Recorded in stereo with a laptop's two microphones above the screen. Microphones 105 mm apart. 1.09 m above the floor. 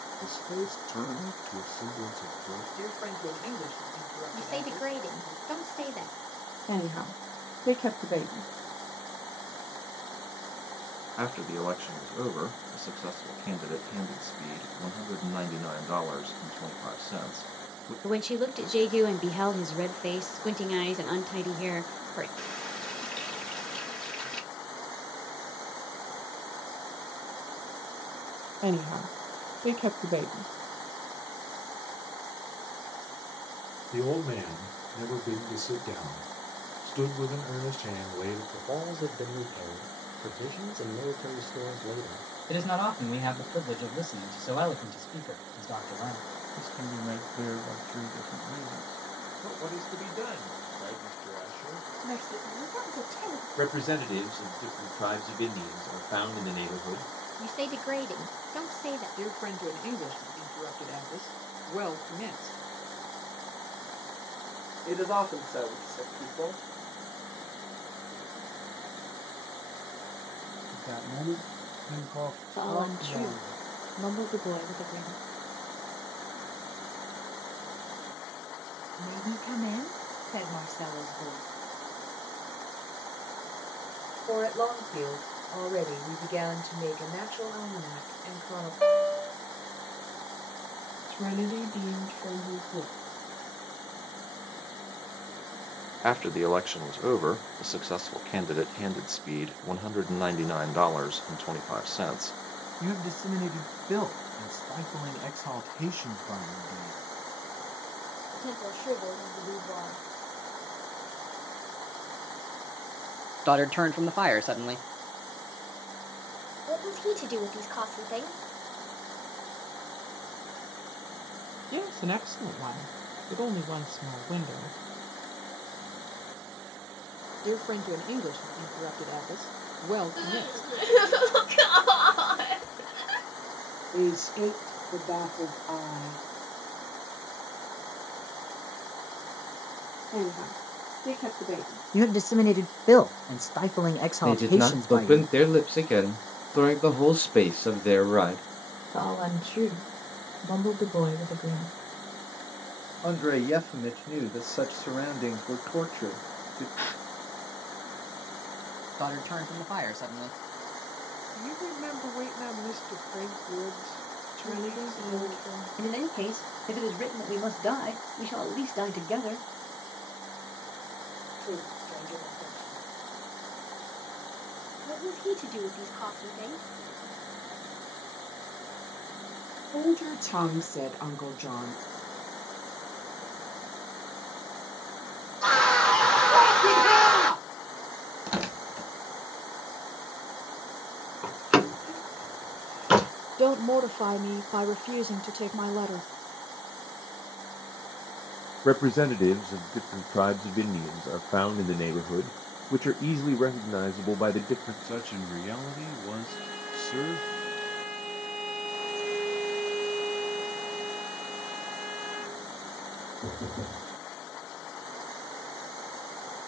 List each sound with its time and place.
0.2 s a man speaking: 55° left (ahead or behind), 1.2 m; by 2.6 s 10° right (ahead or behind), 1.2 m
2.8 s a woman speaking: 10° left (ahead or behind), 3 m
4.3 s a woman speaking: centre (ahead or behind), 0.9 m
6.7 s a woman speaking: 40° left (ahead or behind), 1.1 m
11.2 s a man speaking: 15° right (ahead or behind), 1.6 m
18.0 s a woman speaking: 5° right (ahead or behind), 1.2 m
22.4 s a running tap: 10° left (ahead or behind), 1.3 m
28.6 s a woman speaking: 70° right (ahead or behind), 0.6 m
33.9 s a man speaking: 25° left (ahead or behind), 2.5 m
38.5 s a man speaking: 50° right (ahead or behind), 0.7 m
42.5 s a man speaking: 45° left (ahead or behind), 1.6 m
46.6 s a man speaking: 15° right (ahead or behind), 1.3 m
49.4 s a man speaking: 5° right (ahead or behind), 1.2 m
52.0 s a woman speaking: centre (ahead or behind), 2 m
53.6 s a man speaking: 45° left (ahead or behind), 1.2 m
57.4 s a woman speaking: centre (ahead or behind), 0.6 m
59.2 s a woman speaking: 10° left (ahead or behind), 1.6 m
64.8 s a woman speaking: centre (ahead or behind), 2.5 m
70.7 s a man speaking: 35° right (ahead or behind), 0.9 m
72.6 s a woman speaking: 70° left (ahead or behind), 0.9 m
79.0 s a woman speaking: 30° left (ahead or behind), 0.7 m
84.3 s a woman speaking: 15° left (ahead or behind), 3.5 m
88.8 s a piano: 10° left (ahead or behind), 0.7 m
91.1 s a woman speaking: 10° left (ahead or behind), 3 m
96.0 s a man speaking: 5° right (ahead or behind), 0.8 m
102.8 s a man speaking: 20° right (ahead or behind), 1.2 m
108.3 s a woman speaking: 35° left (ahead or behind), 1.5 m
113.5 s a man speaking: 15° right (ahead or behind), 0.6 m
116.7 s a woman speaking: centre (ahead or behind), 1.5 m
121.7 s a woman speaking: 50° right (ahead or behind), 0.6 m
127.4 s a woman speaking: 55° right (ahead or behind), 0.6 m
130.2 s crying: 40° left (ahead or behind), 1.5 m
133.9 s a woman speaking: 25° left (ahead or behind), 1.9 m
140.1 s a woman speaking: 15° left (ahead or behind), 1.8 m
141.9 s a man speaking: 35° left (ahead or behind), 0.5 m
144.2 s a man speaking: 15° left (ahead or behind), 0.7 m
148.9 s a woman speaking: 45° left (ahead or behind), 1.3 m
153.0 s a man speaking: 30° left (ahead or behind), 0.9 m
156.8 s a gasp: 25° left (ahead or behind), 0.5 m
159.0 s a man speaking: 35° right (ahead or behind), 1.0 m
161.3 s a woman speaking: centre (ahead or behind), 0.6 m
164.4 s a woman speaking: 5° left (ahead or behind), 1.7 m
165.8 s a man speaking: 15° left (ahead or behind), 1.6 m
171.4 s a woman speaking: 20° left (ahead or behind), 2.5 m
174.8 s a woman speaking: centre (ahead or behind), 2.5 m
179.7 s a woman speaking: 25° left (ahead or behind), 0.8 m
185.4 s a scream: 10° left (ahead or behind), 1.7 m
188.3 s tearing paper: 15° right (ahead or behind), 1.4 m
191.2 s a door slam: 5° right (ahead or behind), 2.5 m
193.4 s a woman speaking: 65° right (ahead or behind), 0.5 m
198.7 s a man speaking: 35° left (ahead or behind), 0.5 m
204.8 s a man speaking: 10° left (ahead or behind), 0.8 m
206.3 s a violin: 5° right (ahead or behind), 2.5 m
213.2 s knocking: 30° left (ahead or behind), 2.5 m